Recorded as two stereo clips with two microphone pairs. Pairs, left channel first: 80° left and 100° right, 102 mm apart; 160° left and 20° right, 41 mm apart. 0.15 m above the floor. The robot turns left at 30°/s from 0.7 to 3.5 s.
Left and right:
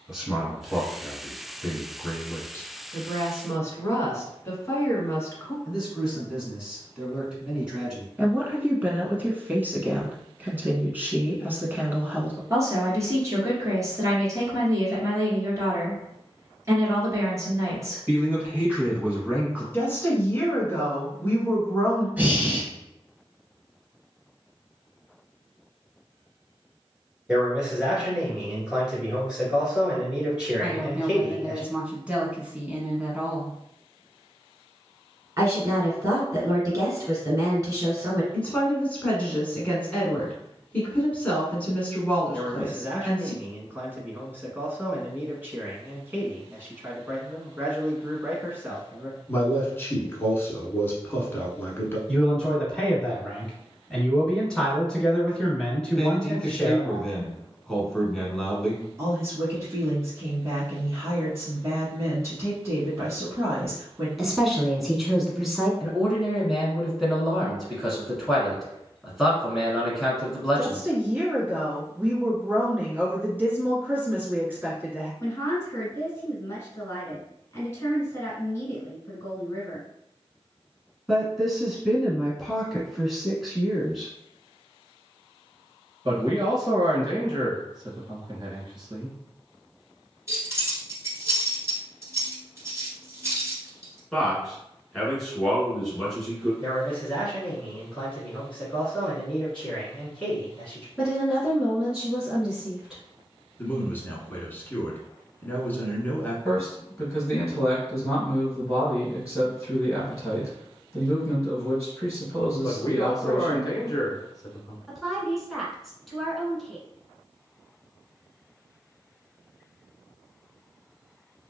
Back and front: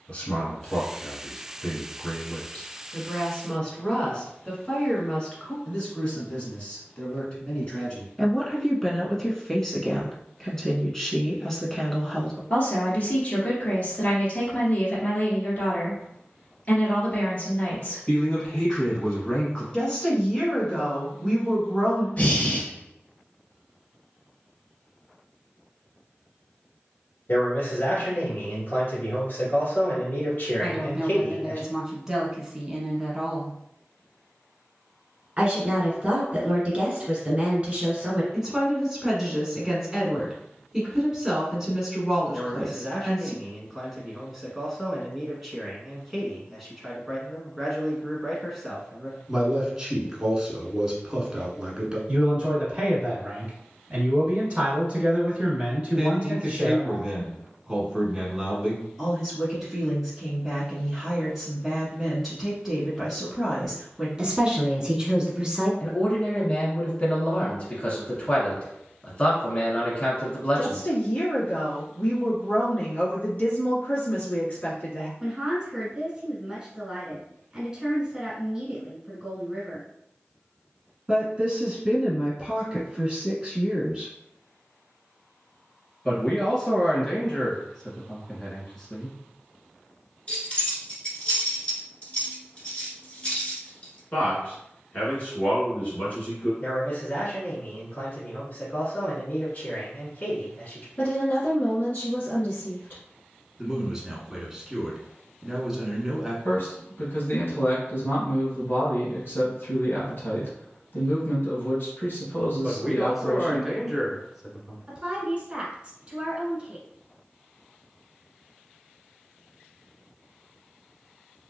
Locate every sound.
0.1 s a man speaking: 175° right, 1.5 m; by 2.7 s 125° left, 1.5 m
2.9 s a woman speaking: 130° left, 1.4 m; by 5.5 s 110° left, 1.4 m
5.7 s a man speaking: 170° right, 1.7 m
8.2 s a woman speaking: 135° right, 1.1 m
12.5 s a woman speaking: 150° right, 1.8 m
18.1 s a man speaking: 150° right, 1.3 m
19.7 s a woman speaking: 115° left, 1.5 m
22.2 s breathing: 165° right, 1.3 m
27.3 s a man speaking: 175° right, 2.0 m
30.6 s a woman speaking: 55° right, 1.0 m
35.4 s a woman speaking: 65° right, 1.8 m
38.3 s a woman speaking: 30° left, 1.4 m
42.3 s a man speaking: 100° right, 1.1 m
49.3 s a man speaking: 35° left, 1.1 m
52.1 s a man speaking: straight ahead, 1.3 m
56.0 s a man speaking: straight ahead, 1.2 m
59.0 s a woman speaking: 110° right, 1.3 m
64.2 s a woman speaking: 20° right, 1.1 m
65.8 s a man speaking: 175° left, 1.3 m
70.5 s a woman speaking: 165° right, 1.8 m
75.2 s a woman speaking: 40° left, 1.8 m
81.1 s a woman speaking: 15° right, 1.8 m
86.0 s a man speaking: 125° right, 1.8 m
90.3 s keys jangling: 150° right, 1.4 m
94.1 s a man speaking: 170° left, 1.9 m
96.6 s a man speaking: 155° left, 1.3 m
101.0 s a woman speaking: 175° right, 1.4 m
103.6 s a man speaking: 40° left, 1.1 m
106.5 s a man speaking: 155° left, 1.8 m
112.6 s a man speaking: 60° left, 1.2 m
114.9 s a woman speaking: 10° right, 1.3 m